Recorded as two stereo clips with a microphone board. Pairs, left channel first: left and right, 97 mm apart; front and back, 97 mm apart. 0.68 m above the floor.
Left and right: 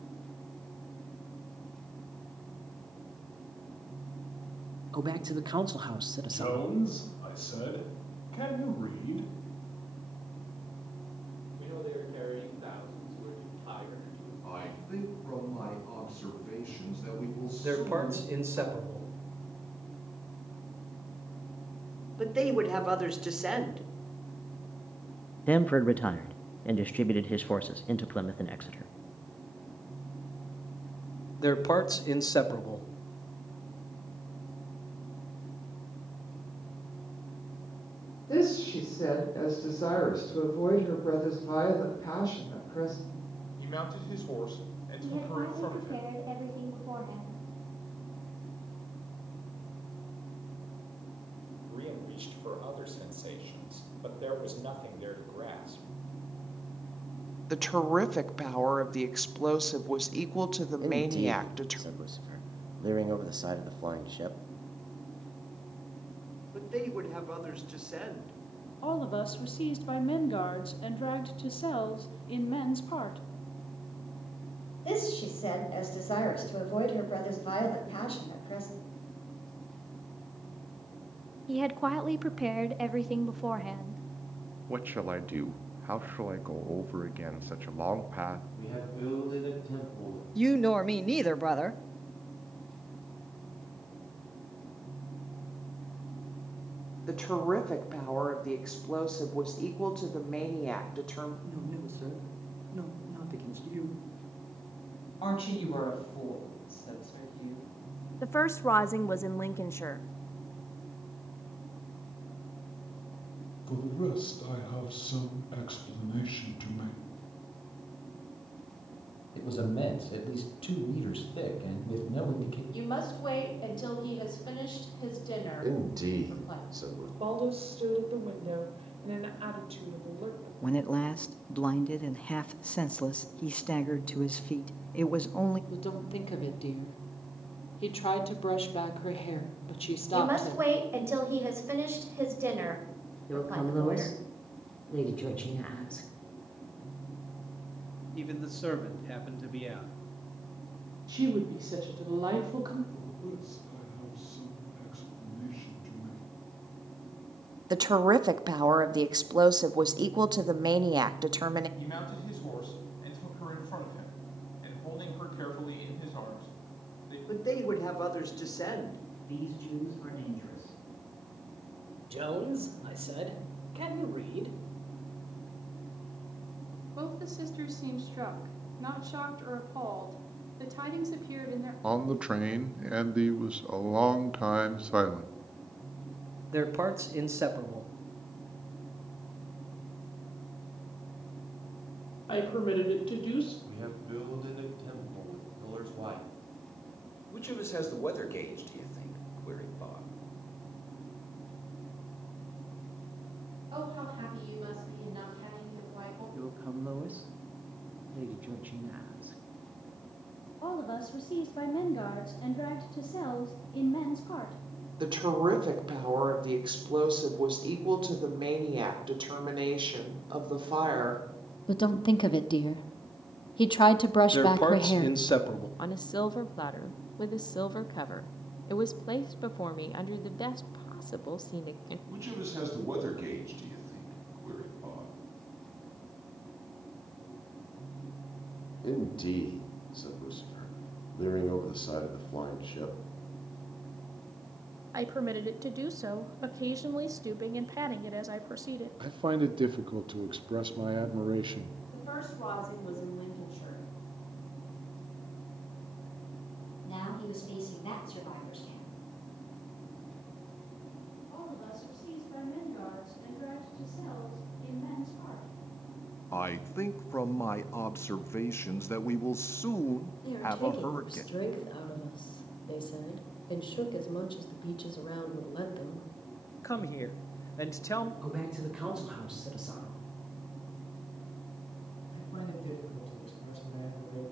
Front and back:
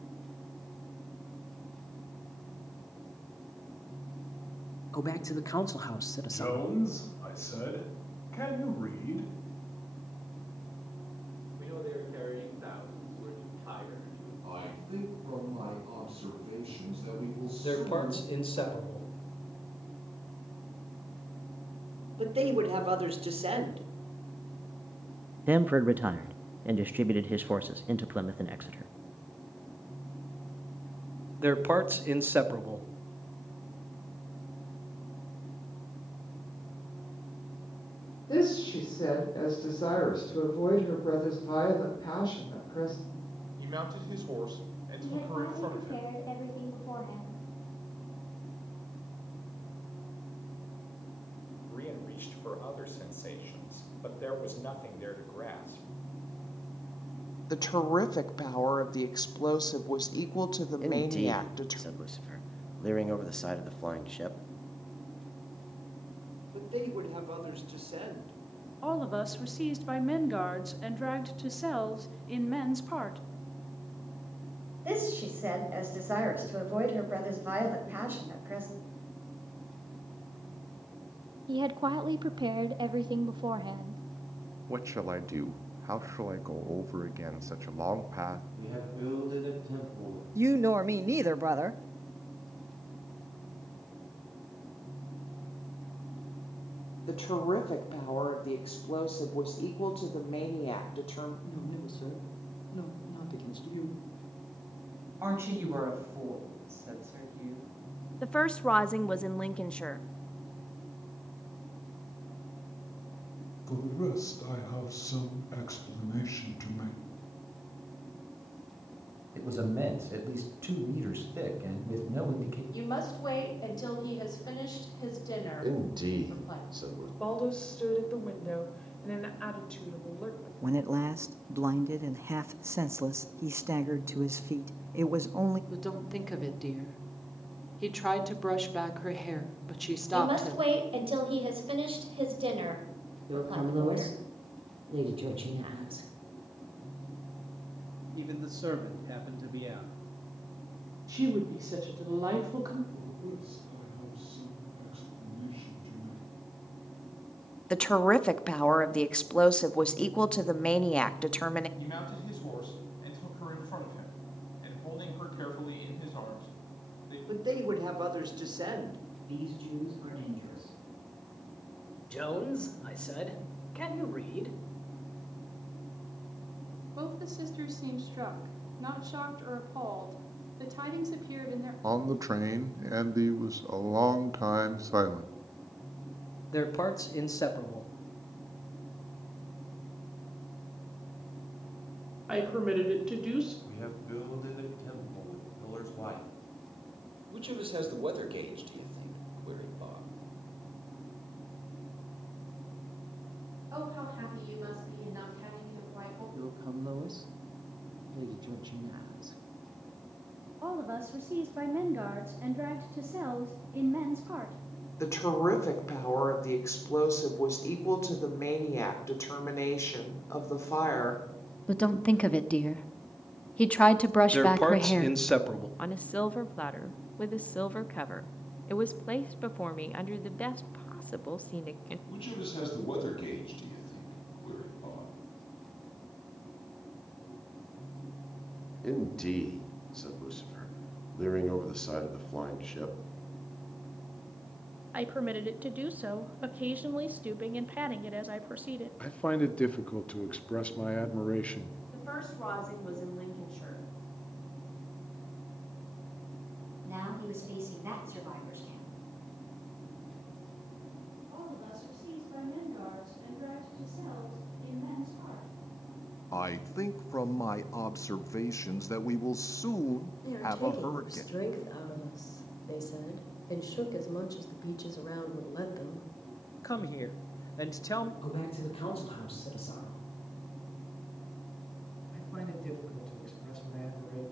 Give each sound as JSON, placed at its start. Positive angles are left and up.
{"t": 4.9, "sound": "a man speaking", "azimuth_deg": -50, "distance_m": 1.0}
{"t": 6.3, "sound": "a man speaking", "azimuth_deg": 65, "distance_m": 4.0}
{"t": 11.6, "sound": "a man speaking", "azimuth_deg": -115, "distance_m": 9.5}
{"t": 14.4, "sound": "a man speaking", "azimuth_deg": 160, "distance_m": 7.5}
{"t": 17.6, "sound": "a man speaking", "azimuth_deg": -25, "distance_m": 2.0}
{"t": 22.2, "sound": "a man speaking", "azimuth_deg": -175, "distance_m": 2.0}
{"t": 25.5, "sound": "a man speaking", "azimuth_deg": 140, "distance_m": 0.5}
{"t": 31.4, "sound": "a man speaking", "azimuth_deg": 120, "distance_m": 0.9}
{"t": 38.3, "sound": "a woman speaking", "azimuth_deg": 45, "distance_m": 2.5}
{"t": 43.6, "sound": "a man speaking", "azimuth_deg": 135, "distance_m": 2.5}
{"t": 45.0, "sound": "a woman speaking", "azimuth_deg": -45, "distance_m": 1.8}
{"t": 51.7, "sound": "a man speaking", "azimuth_deg": -70, "distance_m": 3.0}
{"t": 57.5, "sound": "a woman speaking", "azimuth_deg": 0, "distance_m": 0.8}
{"t": 60.8, "sound": "a man speaking", "azimuth_deg": -80, "distance_m": 0.9}
{"t": 66.5, "sound": "a man speaking", "azimuth_deg": -170, "distance_m": 2.5}
{"t": 68.8, "sound": "a woman speaking", "azimuth_deg": 90, "distance_m": 1.4}
{"t": 74.8, "sound": "a woman speaking", "azimuth_deg": 110, "distance_m": 4.0}
{"t": 81.5, "sound": "a woman speaking", "azimuth_deg": 180, "distance_m": 0.8}
{"t": 84.7, "sound": "a man speaking", "azimuth_deg": -150, "distance_m": 0.7}
{"t": 88.5, "sound": "a man speaking", "azimuth_deg": 140, "distance_m": 5.5}
{"t": 90.3, "sound": "a woman speaking", "azimuth_deg": 170, "distance_m": 0.5}
{"t": 97.1, "sound": "a woman speaking", "azimuth_deg": 10, "distance_m": 1.1}
{"t": 101.4, "sound": "a man speaking", "azimuth_deg": -30, "distance_m": 2.0}
{"t": 105.2, "sound": "a woman speaking", "azimuth_deg": 115, "distance_m": 4.0}
{"t": 108.2, "sound": "a woman speaking", "azimuth_deg": 70, "distance_m": 0.6}
{"t": 113.7, "sound": "a man speaking", "azimuth_deg": 60, "distance_m": 2.5}
{"t": 119.3, "sound": "a man speaking", "azimuth_deg": 115, "distance_m": 3.0}
{"t": 122.7, "sound": "a woman speaking", "azimuth_deg": 50, "distance_m": 4.5}
{"t": 125.6, "sound": "a man speaking", "azimuth_deg": -140, "distance_m": 2.5}
{"t": 127.2, "sound": "a woman speaking", "azimuth_deg": -80, "distance_m": 3.0}
{"t": 130.6, "sound": "a man speaking", "azimuth_deg": 155, "distance_m": 0.6}
{"t": 135.7, "sound": "a woman speaking", "azimuth_deg": 90, "distance_m": 1.7}
{"t": 140.1, "sound": "a woman speaking", "azimuth_deg": -155, "distance_m": 3.0}
{"t": 143.3, "sound": "a woman speaking", "azimuth_deg": 165, "distance_m": 2.0}
{"t": 148.2, "sound": "a man speaking", "azimuth_deg": 175, "distance_m": 1.3}
{"t": 151.1, "sound": "a woman speaking", "azimuth_deg": -130, "distance_m": 1.8}
{"t": 152.9, "sound": "a man speaking", "azimuth_deg": 175, "distance_m": 8.5}
{"t": 157.7, "sound": "a woman speaking", "azimuth_deg": -75, "distance_m": 0.7}
{"t": 161.8, "sound": "a man speaking", "azimuth_deg": 45, "distance_m": 4.0}
{"t": 167.3, "sound": "a man speaking", "azimuth_deg": 140, "distance_m": 2.5}
{"t": 169.3, "sound": "a man speaking", "azimuth_deg": 155, "distance_m": 9.5}
{"t": 172.1, "sound": "a man speaking", "azimuth_deg": -80, "distance_m": 2.5}
{"t": 177.0, "sound": "a woman speaking", "azimuth_deg": -135, "distance_m": 2.0}
{"t": 181.8, "sound": "a man speaking", "azimuth_deg": -165, "distance_m": 0.8}
{"t": 186.5, "sound": "a man speaking", "azimuth_deg": -40, "distance_m": 1.0}
{"t": 192.3, "sound": "a woman speaking", "azimuth_deg": 100, "distance_m": 1.9}
{"t": 193.7, "sound": "a man speaking", "azimuth_deg": -60, "distance_m": 4.5}
{"t": 197.3, "sound": "a man speaking", "azimuth_deg": 155, "distance_m": 2.5}
{"t": 203.7, "sound": "a woman speaking", "azimuth_deg": -120, "distance_m": 5.0}
{"t": 206.3, "sound": "a woman speaking", "azimuth_deg": -160, "distance_m": 1.2}
{"t": 210.6, "sound": "a woman speaking", "azimuth_deg": 115, "distance_m": 1.3}
{"t": 215.0, "sound": "a woman speaking", "azimuth_deg": -60, "distance_m": 2.0}
{"t": 221.7, "sound": "a woman speaking", "azimuth_deg": 75, "distance_m": 0.8}
{"t": 224.3, "sound": "a man speaking", "azimuth_deg": 85, "distance_m": 1.0}
{"t": 225.8, "sound": "a woman speaking", "azimuth_deg": 70, "distance_m": 0.6}
{"t": 232.1, "sound": "a man speaking", "azimuth_deg": -30, "distance_m": 6.0}
{"t": 238.8, "sound": "a man speaking", "azimuth_deg": 80, "distance_m": 1.9}
{"t": 244.9, "sound": "a woman speaking", "azimuth_deg": -115, "distance_m": 0.8}
{"t": 249.0, "sound": "a man speaking", "azimuth_deg": -75, "distance_m": 1.0}
{"t": 251.9, "sound": "a woman speaking", "azimuth_deg": 80, "distance_m": 4.5}
{"t": 256.9, "sound": "a woman speaking", "azimuth_deg": 115, "distance_m": 7.0}
{"t": 261.3, "sound": "a woman speaking", "azimuth_deg": 140, "distance_m": 6.0}
{"t": 266.3, "sound": "a man speaking", "azimuth_deg": 40, "distance_m": 0.7}
{"t": 270.2, "sound": "a woman speaking", "azimuth_deg": 55, "distance_m": 2.5}
{"t": 276.6, "sound": "a woman speaking", "azimuth_deg": 40, "distance_m": 1.0}
{"t": 278.2, "sound": "a man speaking", "azimuth_deg": -10, "distance_m": 3.0}
{"t": 282.1, "sound": "a man speaking", "azimuth_deg": 85, "distance_m": 9.0}